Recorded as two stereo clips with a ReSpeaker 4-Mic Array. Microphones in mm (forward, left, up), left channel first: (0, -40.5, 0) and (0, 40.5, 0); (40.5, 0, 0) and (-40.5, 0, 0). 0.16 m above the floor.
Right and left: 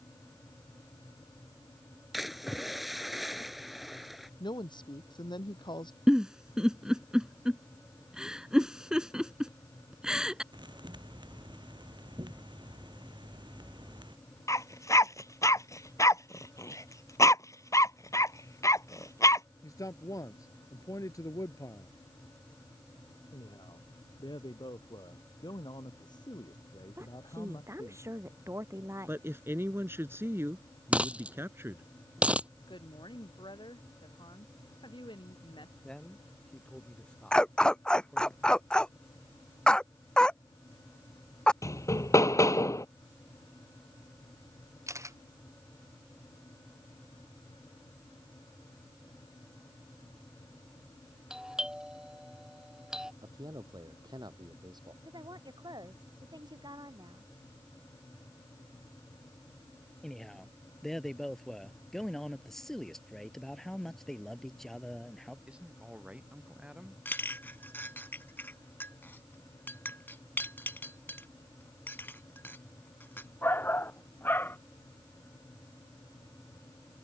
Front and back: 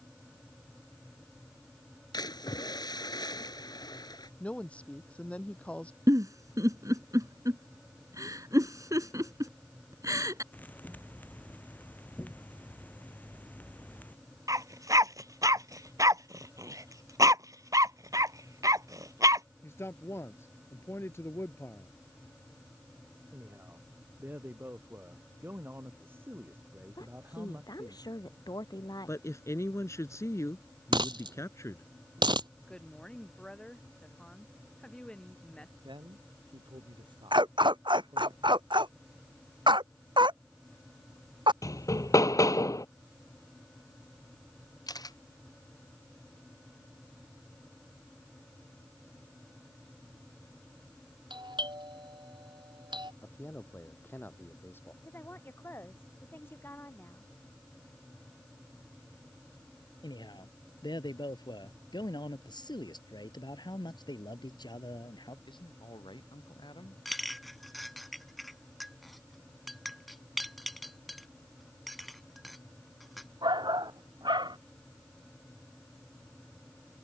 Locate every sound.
2.1 s a splash: straight ahead
4.4 s a woman speaking: 75° right
6.1 s a giggle: 170° left
10.5 s a thud: 70° left
14.5 s a dog barking: 135° right
19.6 s a man speaking: 55° right
23.3 s a man speaking: 115° right
27.0 s a woman speaking: 35° left
29.1 s a woman speaking: 40° left
30.9 s a dropped coin: 165° left
32.7 s a woman speaking: 80° right
35.8 s a man speaking: 170° right
37.3 s a dog barking: 170° right
41.6 s hammering: 45° right
44.9 s a camera shutter: 35° left
51.3 s a doorbell: 170° left
53.2 s a man speaking: 65° left
55.0 s a woman speaking: 65° left
60.0 s a man speaking: 5° right
65.5 s a man speaking: 10° left
67.0 s a clink: 90° right
73.4 s a shout: 155° right